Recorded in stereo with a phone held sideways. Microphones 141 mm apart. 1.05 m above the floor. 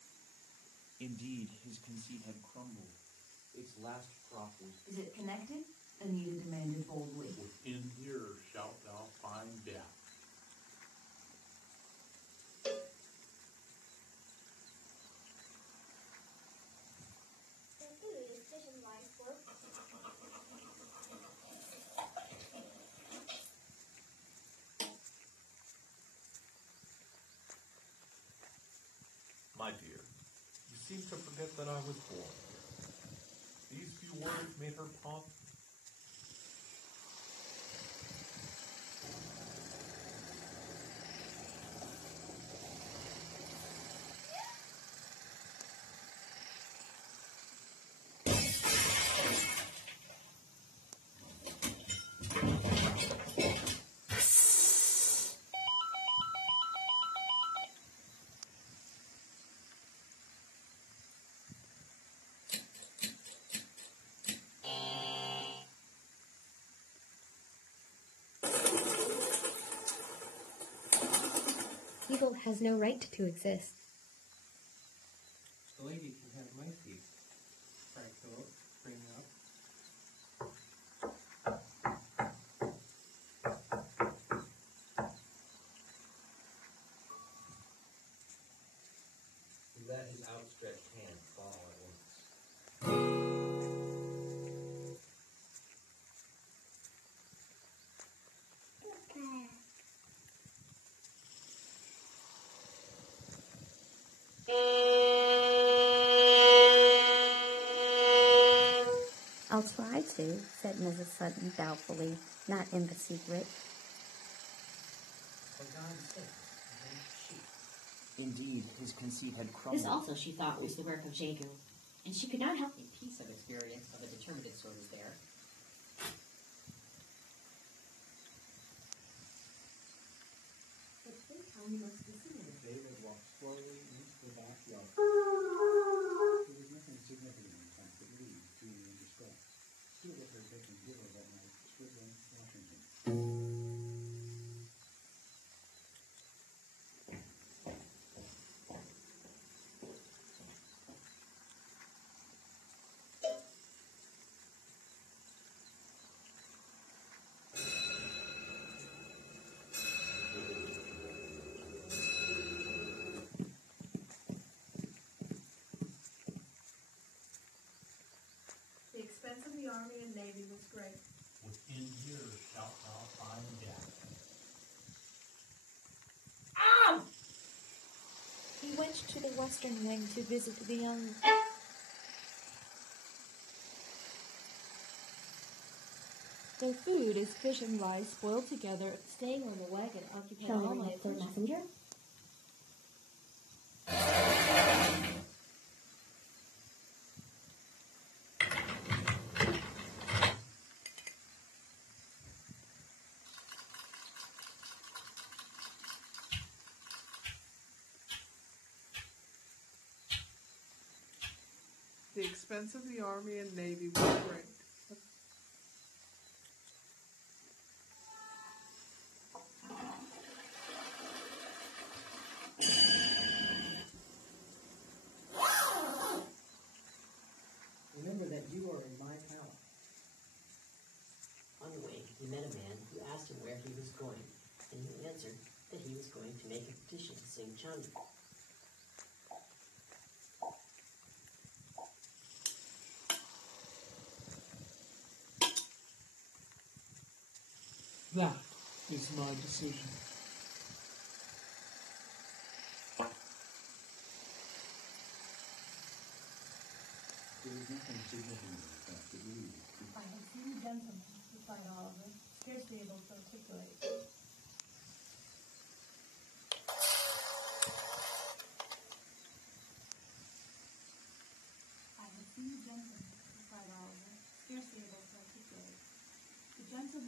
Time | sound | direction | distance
1.0 | a man speaking | 50° right (ahead or behind) | 0.7 m
4.9 | a woman speaking | 25° right (ahead or behind) | 4.5 m
7.4 | a man speaking | centre (ahead or behind) | 2.5 m
12.7 | a cowbell | 5° left (ahead or behind) | 0.6 m
17.8 | a woman speaking | 60° right (ahead or behind) | 4 m
19.5 | breathing | 45° right (ahead or behind) | 3 m
24.8 | a snare drum | 60° right (ahead or behind) | 0.8 m
29.6 | a man speaking | 15° right (ahead or behind) | 1.7 m
34.2 | a hiss | 40° right (ahead or behind) | 1.8 m
39.0 | boiling | 20° right (ahead or behind) | 3.5 m
44.2 | a gasp | 5° right (ahead or behind) | 3 m
48.3 | breaking glass | 65° right (ahead or behind) | 3 m
54.1 | a hiss | 5° left (ahead or behind) | 0.9 m
55.5 | a ringtone | 30° right (ahead or behind) | 0.6 m
62.5 | scissors | 70° right (ahead or behind) | 1.6 m
64.6 | a buzzer | 10° left (ahead or behind) | 1.1 m
68.4 | a bird | 15° left (ahead or behind) | 1.2 m
72.1 | a woman speaking | 75° left (ahead or behind) | 0.5 m
75.8 | a man speaking | 15° left (ahead or behind) | 2.5 m
80.4 | knocking | 5° left (ahead or behind) | 1.9 m
87.1 | a piano | 70° right (ahead or behind) | 2 m
89.8 | a man speaking | 40° right (ahead or behind) | 4 m
92.8 | a guitar | 15° left (ahead or behind) | 1.9 m
98.8 | a child speaking | 75° right (ahead or behind) | 1.3 m
104.5 | a violin | 50° right (ahead or behind) | 1.1 m
109.5 | a woman speaking | 15° right (ahead or behind) | 0.5 m
115.6 | a man speaking | 5° left (ahead or behind) | 4.5 m
118.2 | a man speaking | 25° right (ahead or behind) | 0.9 m
119.7 | a woman speaking | 55° right (ahead or behind) | 1.7 m
122.8 | a man speaking | 40° right (ahead or behind) | 1.6 m
126.0 | tearing paper | 10° left (ahead or behind) | 1.1 m
131.1 | a woman speaking | 25° right (ahead or behind) | 1.6 m
132.4 | a man speaking | 65° right (ahead or behind) | 2.5 m
135.0 | an alarm | 50° right (ahead or behind) | 4.5 m
136.5 | a man speaking | 80° right | 2.5 m
143.1 | a piano | centre (ahead or behind) | 1.0 m
147.1 | footsteps | 50° right (ahead or behind) | 2.5 m
153.2 | a cowbell | 15° right (ahead or behind) | 5 m
157.5 | a bell | 15° left (ahead or behind) | 1.9 m
163.3 | tapping | 60° right (ahead or behind) | 0.6 m
168.9 | a woman speaking | 15° left (ahead or behind) | 4.5 m
171.4 | a man speaking | 20° right (ahead or behind) | 5.5 m
176.6 | a shout | 40° left (ahead or behind) | 0.7 m
178.6 | a woman speaking | 55° left (ahead or behind) | 0.6 m
181.2 | a violin | 10° right (ahead or behind) | 0.7 m
186.6 | a woman speaking | 45° right (ahead or behind) | 0.5 m
189.1 | a woman speaking | 50° right (ahead or behind) | 1.1 m
190.4 | a woman speaking | 40° right (ahead or behind) | 0.9 m
193.9 | a sliding door | 10° left (ahead or behind) | 2.5 m
198.4 | typing on a keyboard | 5° left (ahead or behind) | 2.5 m
200.8 | a clink | 50° left (ahead or behind) | 0.6 m
202.2 | ticking | 15° left (ahead or behind) | 4 m
206.3 | a whoosh | 40° right (ahead or behind) | 1.8 m
212.2 | a woman speaking | centre (ahead or behind) | 1.0 m
213.9 | a gunshot | 35° right (ahead or behind) | 3 m
217.9 | a squeak | 45° right (ahead or behind) | 4 m
219.3 | a toilet flushing | 5° right (ahead or behind) | 2.0 m
222.6 | a bell | 55° right (ahead or behind) | 1.6 m
223.9 | a zipper | 25° right (ahead or behind) | 1.0 m
227.9 | a man speaking | 75° right (ahead or behind) | 2.5 m
231.6 | a man speaking | 15° right (ahead or behind) | 4 m
237.9 | a pop | 15° left (ahead or behind) | 4 m
242.4 | a crack | 10° left (ahead or behind) | 0.8 m
248.1 | a woman speaking | 45° right (ahead or behind) | 1.0 m
253.0 | a thud | 45° right (ahead or behind) | 1.7 m
257.4 | a man speaking | 25° right (ahead or behind) | 2.5 m
259.9 | a woman speaking | 20° right (ahead or behind) | 4.5 m
263.8 | a cowbell | 5° right (ahead or behind) | 2.5 m
266.5 | a camera shutter | 25° left (ahead or behind) | 0.7 m
272.0 | a woman speaking | 25° left (ahead or behind) | 2 m